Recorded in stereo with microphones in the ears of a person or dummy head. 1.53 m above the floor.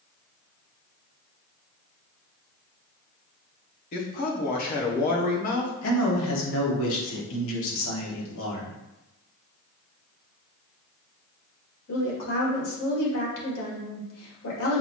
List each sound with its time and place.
3.9 s a man speaking: 50° left (ahead or behind), 0.9 m
5.8 s a man speaking: 80° left, 1.3 m
11.9 s a woman speaking: 90° left, 2 m